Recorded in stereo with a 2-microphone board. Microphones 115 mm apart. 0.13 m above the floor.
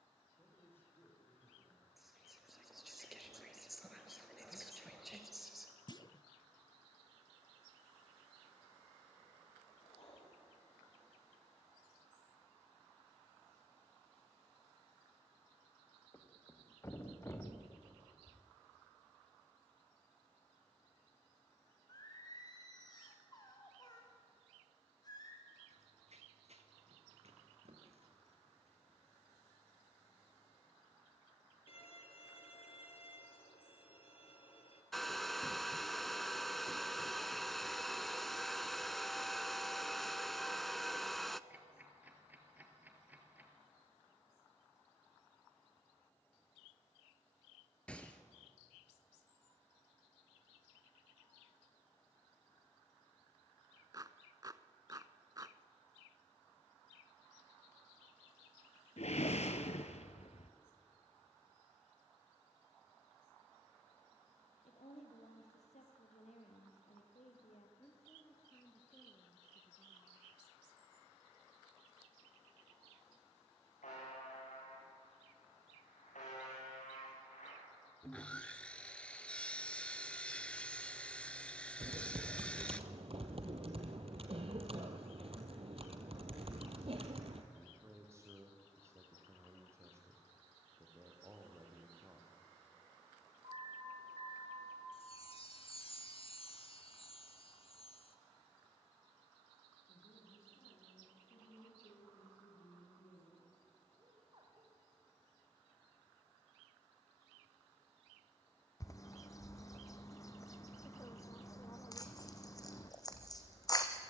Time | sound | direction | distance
0.4 | a man speaking | 20° left (ahead or behind) | 7 m
2.0 | whispering | centre (ahead or behind) | 2.5 m
5.9 | a clunk | 35° left (ahead or behind) | 0.5 m
9.7 | a whoosh | 50° left (ahead or behind) | 8.5 m
16.1 | a thud | 20° left (ahead or behind) | 3.5 m
21.9 | singing | 35° left (ahead or behind) | 6.5 m
25.7 | running footsteps | 65° right (ahead or behind) | 3 m
31.7 | a violin | 55° left (ahead or behind) | 3 m
34.9 | a hair dryer | centre (ahead or behind) | 0.7 m
41.5 | ticking | 15° right (ahead or behind) | 3 m
47.9 | a gunshot | 10° left (ahead or behind) | 1.8 m
53.9 | a clap | 30° right (ahead or behind) | 0.9 m
59.0 | a whoosh | 65° left (ahead or behind) | 1.2 m
64.7 | a woman speaking | 70° left (ahead or behind) | 4.5 m
67.8 | a woman speaking | 20° left (ahead or behind) | 2 m
73.8 | a buzzer | 85° left | 8 m
78.0 | sawing | 10° left (ahead or behind) | 0.9 m
81.8 | typing on a keyboard | 50° right (ahead or behind) | 2 m
87.5 | a man speaking | 20° right (ahead or behind) | 4.5 m
93.4 | an alarm | 55° right (ahead or behind) | 2.5 m
94.9 | a chime | 50° left (ahead or behind) | 1.6 m
99.9 | a woman speaking | 65° left (ahead or behind) | 9 m
104.0 | laughter | 40° right (ahead or behind) | 8 m
108.8 | a bird | 25° left (ahead or behind) | 1.0 m
111.9 | tearing paper | 30° left (ahead or behind) | 1.8 m